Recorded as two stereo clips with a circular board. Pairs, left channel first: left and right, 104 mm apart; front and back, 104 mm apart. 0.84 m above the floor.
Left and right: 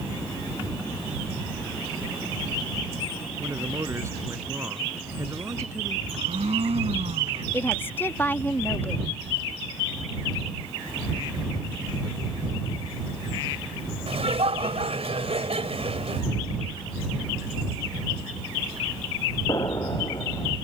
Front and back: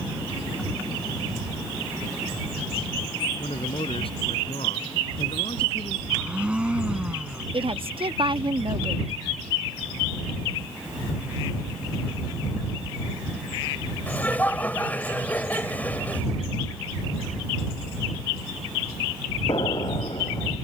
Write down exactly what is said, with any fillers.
One of the motors went wrong, and the longitude... Oh. It had stood by him no good.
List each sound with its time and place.
3.4 s a man speaking: 25° right
6.1 s a blender: 100° right
7.5 s a woman speaking: 160° left
14.1 s laughter: 75° right
19.5 s an explosion: 40° left